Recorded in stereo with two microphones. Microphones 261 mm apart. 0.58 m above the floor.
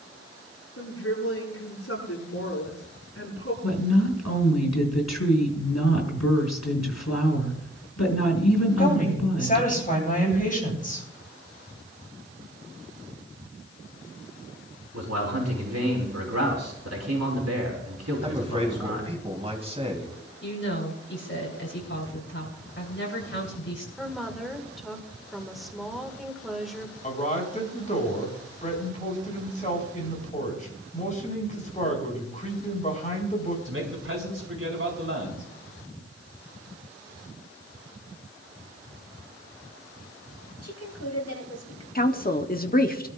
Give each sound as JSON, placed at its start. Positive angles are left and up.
{"t": 0.8, "sound": "a woman speaking", "side_deg": 60, "distance_m": 8.0}
{"t": 3.6, "sound": "a woman speaking", "side_deg": 75, "distance_m": 4.5}
{"t": 8.8, "sound": "a woman speaking", "side_deg": 30, "distance_m": 9.5}
{"t": 14.9, "sound": "a man speaking", "side_deg": -80, "distance_m": 4.5}
{"t": 18.2, "sound": "a man speaking", "side_deg": -25, "distance_m": 3.5}
{"t": 20.4, "sound": "a woman speaking", "side_deg": 45, "distance_m": 8.0}
{"t": 24.0, "sound": "a woman speaking", "side_deg": 0, "distance_m": 2.0}
{"t": 27.0, "sound": "a man speaking", "side_deg": 30, "distance_m": 5.5}
{"t": 33.6, "sound": "a man speaking", "side_deg": -55, "distance_m": 6.0}
{"t": 40.6, "sound": "a woman speaking", "side_deg": 65, "distance_m": 3.5}
{"t": 42.0, "sound": "a woman speaking", "side_deg": 35, "distance_m": 1.3}